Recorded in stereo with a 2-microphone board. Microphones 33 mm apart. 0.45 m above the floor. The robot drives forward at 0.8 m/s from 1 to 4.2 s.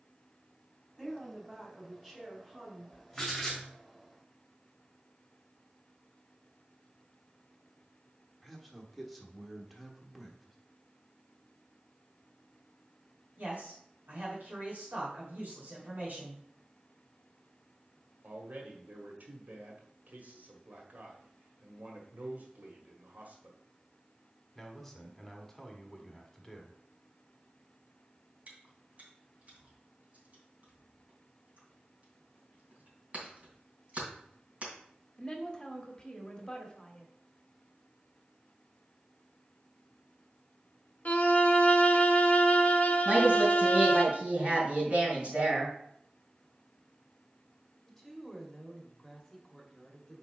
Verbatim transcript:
There on the back of the chair hung Perhaps I'll get somewhere in time for breakfast. Yes, I have a curious stock of useless information. Already there were two bad cases of black eye and one of nosebleed in the hospital. Now listen, and I will tell you what you have to do. And then we'll tell Uncle Peter where the butterfly is. Midas looks to me like he had the advantage there. The two were alone in the grassy courtyard of the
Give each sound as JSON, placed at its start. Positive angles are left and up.
{"t": 1.0, "sound": "a woman speaking", "side_deg": -5, "distance_m": 3.5}
{"t": 3.1, "sound": "writing", "side_deg": 5, "distance_m": 2.5}
{"t": 8.4, "sound": "a man speaking", "side_deg": 0, "distance_m": 1.1}
{"t": 13.4, "sound": "a man speaking", "side_deg": -60, "distance_m": 2.0}
{"t": 18.2, "sound": "a man speaking", "side_deg": -60, "distance_m": 1.6}
{"t": 24.6, "sound": "a man speaking", "side_deg": 10, "distance_m": 1.4}
{"t": 28.5, "sound": "chewing", "side_deg": -45, "distance_m": 2.5}
{"t": 35.2, "sound": "a woman speaking", "side_deg": 25, "distance_m": 1.4}
{"t": 41.0, "sound": "a violin", "side_deg": 50, "distance_m": 0.7}
{"t": 43.0, "sound": "a woman speaking", "side_deg": -35, "distance_m": 4.0}
{"t": 47.9, "sound": "a woman speaking", "side_deg": 5, "distance_m": 1.8}